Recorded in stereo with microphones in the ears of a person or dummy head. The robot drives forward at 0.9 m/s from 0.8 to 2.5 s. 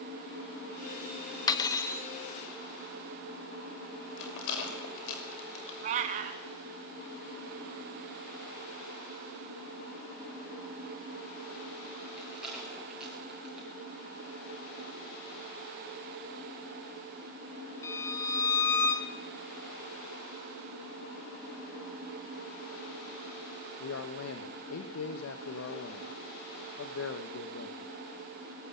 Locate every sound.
1.5 s cutlery clinking: 25° left (ahead or behind), 1.2 m; by 2.0 s 15° left (ahead or behind), 1.6 m
4.2 s a rattle: 75° left (ahead or behind), 5.5 m
5.8 s a cat meowing: 45° right (ahead or behind), 1.7 m
12.2 s a rattle: 5° right (ahead or behind), 7.5 m
17.8 s a violin: 15° left (ahead or behind), 1.3 m
23.8 s a man speaking: 75° left (ahead or behind), 2.0 m